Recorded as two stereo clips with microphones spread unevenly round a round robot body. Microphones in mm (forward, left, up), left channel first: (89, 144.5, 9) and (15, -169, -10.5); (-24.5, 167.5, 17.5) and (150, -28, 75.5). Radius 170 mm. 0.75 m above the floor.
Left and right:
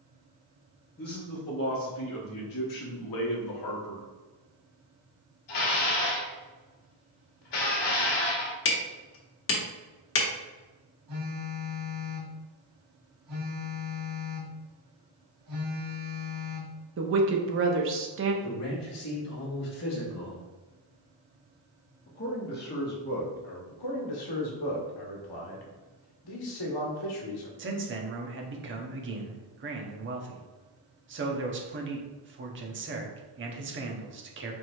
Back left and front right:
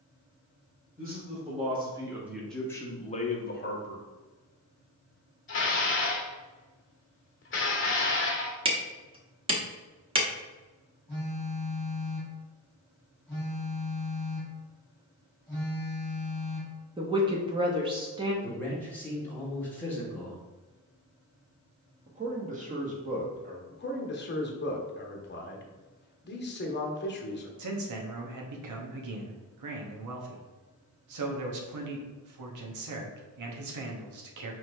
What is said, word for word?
This is the philosophy of the Egyptian lay of the harper. The wicked brothers stared. The wrench seemed almost physical. According to Sir's book, or, according to Sir's book, I replied, these Ceylon fisheries are... Since then, Rome had become, again, grand and wealthy. So there was plenty for Genseric and his Vandals to care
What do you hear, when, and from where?
1.0 s a man speaking: 15° left, 1.5 m; by 4.0 s 105° left, 1.2 m
5.5 s dishes clattering: 95° left, 1.2 m
8.7 s hammering: 25° left, 1.0 m
11.1 s a phone buzzing: 135° right, 2 m
17.0 s a woman speaking: 130° right, 0.7 m
18.4 s a man speaking: 65° left, 1.3 m
22.1 s a man speaking: 20° left, 1.1 m
23.7 s a man speaking: 95° left, 1.2 m
27.6 s a man speaking: 55° right, 0.9 m